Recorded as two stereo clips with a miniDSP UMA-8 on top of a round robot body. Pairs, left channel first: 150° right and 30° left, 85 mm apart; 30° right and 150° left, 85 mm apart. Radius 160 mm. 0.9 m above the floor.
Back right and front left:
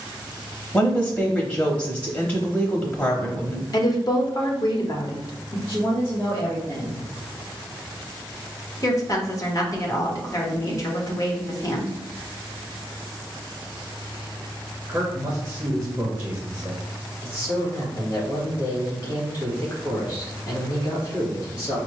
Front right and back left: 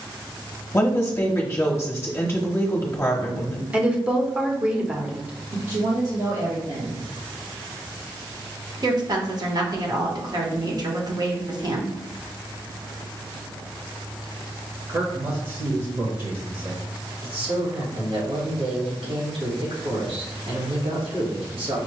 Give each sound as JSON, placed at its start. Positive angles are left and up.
{"t": 0.7, "sound": "a woman speaking", "azimuth_deg": -85, "distance_m": 0.9}
{"t": 3.7, "sound": "a woman speaking", "azimuth_deg": -140, "distance_m": 1.0}
{"t": 5.7, "sound": "a woman speaking", "azimuth_deg": 160, "distance_m": 1.3}
{"t": 8.8, "sound": "a woman speaking", "azimuth_deg": 170, "distance_m": 1.4}
{"t": 14.9, "sound": "a man speaking", "azimuth_deg": 105, "distance_m": 1.2}
{"t": 17.2, "sound": "a man speaking", "azimuth_deg": 160, "distance_m": 2.0}